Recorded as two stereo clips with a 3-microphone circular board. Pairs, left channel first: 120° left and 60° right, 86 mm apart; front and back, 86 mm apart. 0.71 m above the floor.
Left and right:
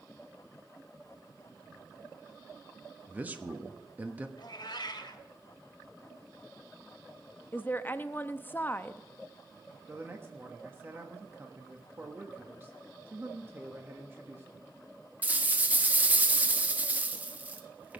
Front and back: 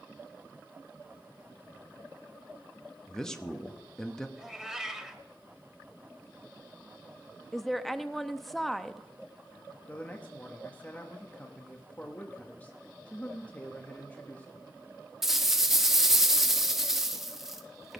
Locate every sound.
3.1 s a man speaking: 70° right, 1.0 m
4.4 s a cat meowing: 90° left, 1.5 m
7.5 s a woman speaking: 85° left, 0.6 m
9.9 s a man speaking: 50° right, 1.2 m
15.2 s a rattle: 100° right, 1.0 m